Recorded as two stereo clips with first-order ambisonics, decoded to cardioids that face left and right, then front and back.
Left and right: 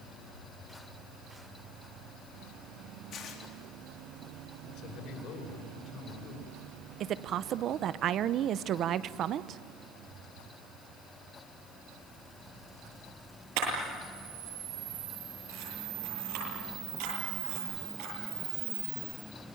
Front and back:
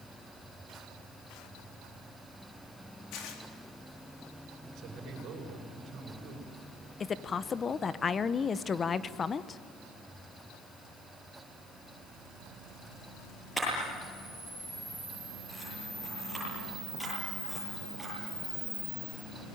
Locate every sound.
3.1 s tearing paper: 35° left, 4 m
4.6 s a man speaking: 135° left, 6 m
7.0 s a woman speaking: 60° right, 0.7 m
13.6 s a camera shutter: 90° right, 10 m